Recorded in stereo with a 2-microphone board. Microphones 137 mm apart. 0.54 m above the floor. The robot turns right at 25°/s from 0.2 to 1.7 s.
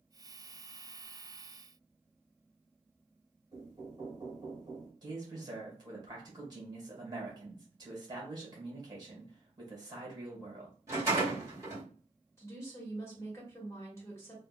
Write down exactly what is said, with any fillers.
is reserved for the practical genius of Americans to establish a communication with the sidereal world. To do so, you must make up your mind to accept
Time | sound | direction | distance
3.5 | knocking | 30° right (ahead or behind) | 2 m
5.0 | a man speaking | 30° right (ahead or behind) | 1.7 m
10.9 | a rattle | 20° right (ahead or behind) | 2 m
12.4 | a woman speaking | 20° left (ahead or behind) | 1.5 m